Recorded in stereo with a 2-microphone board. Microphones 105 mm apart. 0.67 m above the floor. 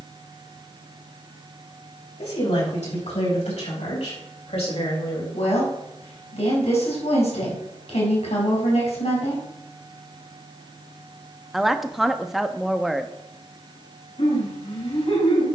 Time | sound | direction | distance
2.2 | a woman speaking | 80° left | 5 m
5.3 | a woman speaking | 70° left (ahead or behind) | 4.5 m
11.5 | a woman speaking | centre (ahead or behind) | 0.5 m
14.2 | laughter | 75° left (ahead or behind) | 4.5 m